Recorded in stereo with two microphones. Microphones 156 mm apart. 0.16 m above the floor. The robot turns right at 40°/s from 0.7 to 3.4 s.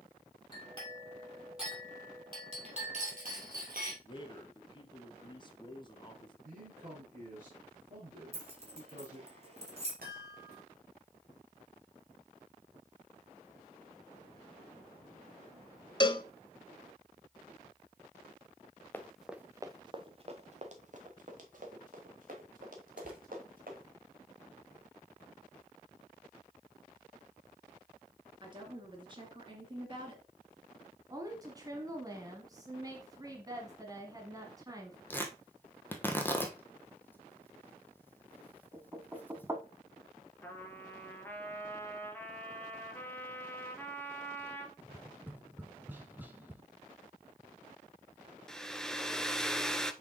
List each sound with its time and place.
0.5 s a clink: 150° left, 3 m; by 3.9 s 105° right, 3 m
4.0 s a man speaking: 30° left (ahead or behind), 1.2 m
6.4 s a man speaking: 55° right (ahead or behind), 3 m
8.3 s keys jangling: 40° right (ahead or behind), 2 m
10.0 s a chime: 70° right (ahead or behind), 2.5 m
16.0 s a cowbell: 30° left (ahead or behind), 0.5 m
18.9 s running footsteps: 15° left (ahead or behind), 0.7 m; by 23.9 s 70° right (ahead or behind), 3 m
23.0 s tearing paper: 5° right (ahead or behind), 2.5 m
28.4 s a woman speaking: 30° right (ahead or behind), 2.5 m
31.1 s a woman speaking: 25° right (ahead or behind), 1.1 m
35.1 s tearing paper: 10° left (ahead or behind), 1.2 m
38.7 s knocking: 20° right (ahead or behind), 0.7 m
40.4 s a trumpet: 10° left (ahead or behind), 1.2 m
44.8 s tapping: 10° right (ahead or behind), 1.0 m
48.5 s a hair dryer: 5° left (ahead or behind), 0.5 m